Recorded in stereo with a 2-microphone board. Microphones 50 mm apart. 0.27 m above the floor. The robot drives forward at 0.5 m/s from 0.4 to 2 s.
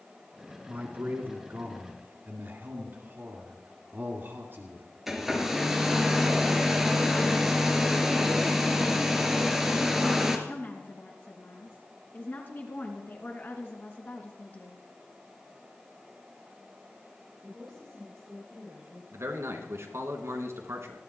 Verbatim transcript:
My braid is gone, and the helmet hard, all haughty. So mad for that, said Miles. It is not to be borne that they order others of us about as they do. The very night which followed Marney's departure,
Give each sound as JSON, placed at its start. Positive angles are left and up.
{"t": 0.7, "sound": "a man speaking", "side_deg": -40, "distance_m": 2.5}
{"t": 5.1, "sound": "a hair dryer", "side_deg": -5, "distance_m": 1.9}
{"t": 10.5, "sound": "a woman speaking", "side_deg": 40, "distance_m": 3.5}
{"t": 17.4, "sound": "a woman speaking", "side_deg": 0, "distance_m": 9.0}
{"t": 19.1, "sound": "a man speaking", "side_deg": -65, "distance_m": 3.0}